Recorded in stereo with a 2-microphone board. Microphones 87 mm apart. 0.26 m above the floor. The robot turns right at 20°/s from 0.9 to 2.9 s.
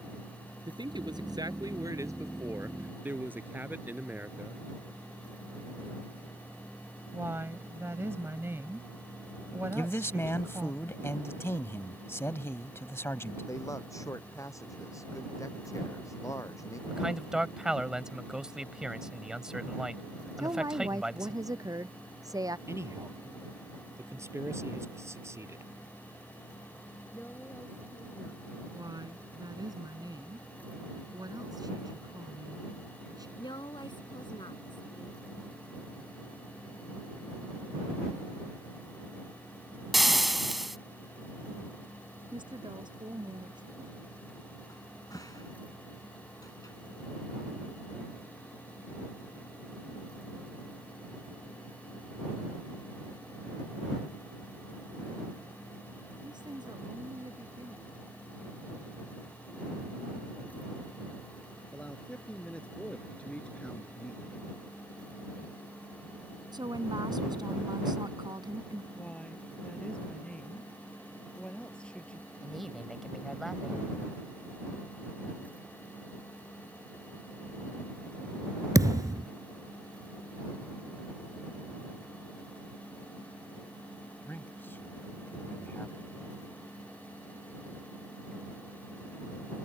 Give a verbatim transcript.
I think it was exactly where it is before there was a cabin in America. Why, that is my name. What Give this man food and detain him, said he to the sergeant. They loved short passages, good deck chairs, large, neat. A kind of dark pallor lent him a ghostly appearance in the uncertain light, an Tell effect heightened by the... what has occurred. Say I... Anyhow, the conspiracy has succeeded. No, why, that is my name. What else should you call me? No, I suppose not. Mister Dawes, for a moment. These things are only the beginning. Allow fifteen minutes wood to each pound of meat. So when Mass was done, Lancelot called him and... Why, that is my name. What else should you... In the evening, they can be heard laughing. Drink, sir. Be happy.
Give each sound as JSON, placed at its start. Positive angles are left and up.
{"t": 0.7, "sound": "a man speaking", "azimuth_deg": -65}
{"t": 7.1, "sound": "a woman speaking", "side_deg": -30}
{"t": 9.7, "sound": "a man speaking", "side_deg": 30}
{"t": 13.4, "sound": "a man speaking", "side_deg": 40}
{"t": 16.9, "sound": "a man speaking", "side_deg": -10}
{"t": 20.4, "sound": "a woman speaking", "side_deg": -45}
{"t": 22.7, "sound": "a man speaking", "side_deg": -30}
{"t": 27.1, "sound": "a woman speaking", "side_deg": 25}
{"t": 28.7, "sound": "a woman speaking", "side_deg": -50}
{"t": 33.4, "sound": "a woman speaking", "side_deg": 60}
{"t": 39.9, "sound": "frying", "side_deg": 0}
{"t": 42.3, "sound": "a woman speaking", "side_deg": -60}
{"t": 44.7, "sound": "a cupboard door", "side_deg": 45}
{"t": 56.2, "sound": "a woman speaking", "side_deg": -55}
{"t": 61.7, "sound": "a man speaking", "side_deg": 15}
{"t": 66.5, "sound": "a woman speaking", "side_deg": -55}
{"t": 69.0, "sound": "a woman speaking", "side_deg": 10}
{"t": 72.4, "sound": "a woman speaking", "side_deg": 0}
{"t": 78.8, "sound": "a thud", "side_deg": -45}
{"t": 84.2, "sound": "a man speaking", "side_deg": 25}